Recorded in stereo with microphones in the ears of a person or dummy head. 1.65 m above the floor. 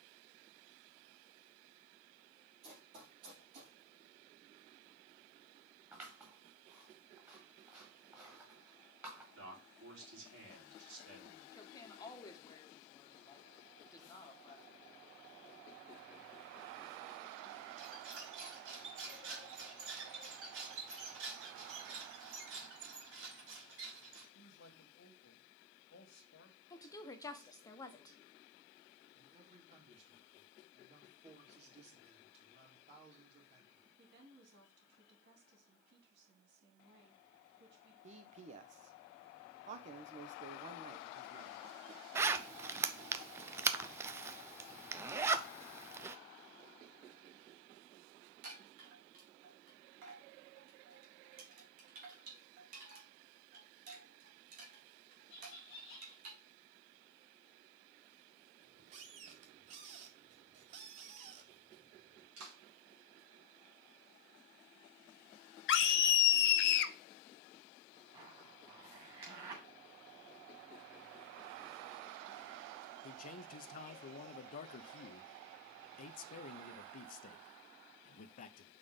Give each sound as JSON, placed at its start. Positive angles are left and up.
{"t": 2.6, "sound": "running footsteps", "side_deg": -35, "distance_m": 3.0}
{"t": 5.9, "sound": "scissors", "side_deg": -15, "distance_m": 2.0}
{"t": 9.3, "sound": "a man speaking", "side_deg": -85, "distance_m": 3.5}
{"t": 11.5, "sound": "a woman speaking", "side_deg": 25, "distance_m": 1.4}
{"t": 17.8, "sound": "a squeak", "side_deg": -75, "distance_m": 4.0}
{"t": 24.4, "sound": "a man speaking", "side_deg": 70, "distance_m": 1.6}
{"t": 26.7, "sound": "a woman speaking", "side_deg": 20, "distance_m": 0.9}
{"t": 29.1, "sound": "a man speaking", "side_deg": -40, "distance_m": 2.0}
{"t": 34.0, "sound": "a woman speaking", "side_deg": -70, "distance_m": 3.0}
{"t": 38.0, "sound": "a man speaking", "side_deg": -40, "distance_m": 0.8}
{"t": 42.1, "sound": "a zipper", "side_deg": -15, "distance_m": 0.5}
{"t": 48.4, "sound": "a chime", "side_deg": -50, "distance_m": 2.5}
{"t": 55.3, "sound": "laughter", "side_deg": 75, "distance_m": 1.6}
{"t": 58.6, "sound": "a squeak", "side_deg": -45, "distance_m": 0.8}
{"t": 62.4, "sound": "a clap", "side_deg": -75, "distance_m": 3.0}
{"t": 65.7, "sound": "a scream", "side_deg": 70, "distance_m": 0.7}
{"t": 68.1, "sound": "a zipper", "side_deg": -30, "distance_m": 3.0}
{"t": 73.0, "sound": "a man speaking", "side_deg": 50, "distance_m": 0.7}